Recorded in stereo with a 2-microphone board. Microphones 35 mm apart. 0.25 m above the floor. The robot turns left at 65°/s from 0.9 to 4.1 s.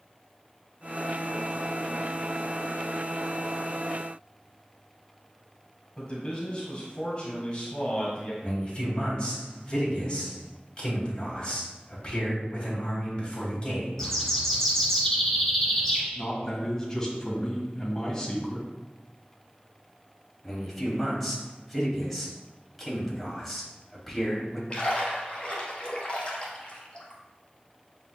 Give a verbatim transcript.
But the business was fortunately small at the end. In a few months, Vitiges, king of the Goths, appeared with an army before the gate. Not that it's just for me and my secret. In a few months, Vitiges, king of the Goths, appeared with...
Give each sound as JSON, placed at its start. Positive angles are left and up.
{"t": 6.0, "sound": "a man speaking", "side_deg": 30, "distance_m": 1.3}
{"t": 8.4, "sound": "a man speaking", "side_deg": 25, "distance_m": 1.4}
{"t": 14.0, "sound": "a bird", "side_deg": 10, "distance_m": 1.6}
{"t": 16.1, "sound": "a man speaking", "side_deg": 15, "distance_m": 1.6}
{"t": 20.4, "sound": "a man speaking", "side_deg": 5, "distance_m": 1.3}
{"t": 24.7, "sound": "a splash", "side_deg": 30, "distance_m": 1.1}